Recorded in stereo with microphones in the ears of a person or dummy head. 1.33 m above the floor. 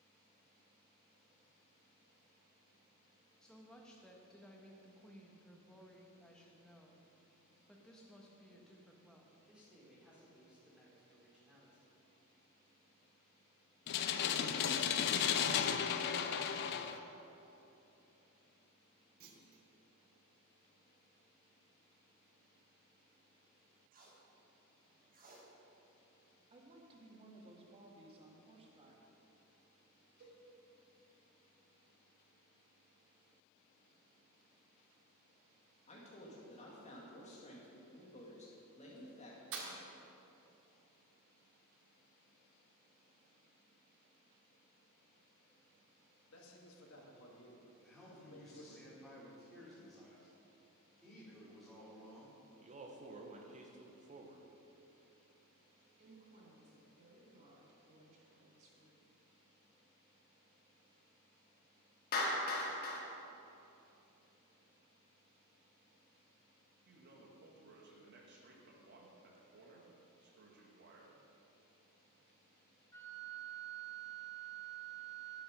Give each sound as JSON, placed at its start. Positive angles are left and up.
{"t": 3.4, "sound": "a woman speaking", "side_deg": 5, "distance_m": 1.4}
{"t": 9.5, "sound": "a man speaking", "side_deg": 0, "distance_m": 3.0}
{"t": 13.9, "sound": "dishes clattering", "side_deg": 60, "distance_m": 0.7}
{"t": 19.2, "sound": "a clunk", "side_deg": -50, "distance_m": 1.5}
{"t": 23.9, "sound": "tape being pulled", "side_deg": -45, "distance_m": 1.8}
{"t": 26.5, "sound": "a woman speaking", "side_deg": -30, "distance_m": 1.9}
{"t": 30.2, "sound": "a cowbell", "side_deg": -65, "distance_m": 2.5}
{"t": 35.9, "sound": "a man speaking", "side_deg": 40, "distance_m": 2.0}
{"t": 39.5, "sound": "breaking glass", "side_deg": -70, "distance_m": 1.7}
{"t": 46.3, "sound": "a man speaking", "side_deg": 85, "distance_m": 2.5}
{"t": 47.8, "sound": "a man speaking", "side_deg": 0, "distance_m": 3.5}
{"t": 52.6, "sound": "a man speaking", "side_deg": -40, "distance_m": 1.2}
{"t": 56.0, "sound": "a woman speaking", "side_deg": -40, "distance_m": 3.5}
{"t": 62.1, "sound": "a clap", "side_deg": 55, "distance_m": 2.0}
{"t": 66.8, "sound": "a man speaking", "side_deg": -60, "distance_m": 2.0}
{"t": 72.9, "sound": "a flute", "side_deg": 15, "distance_m": 1.0}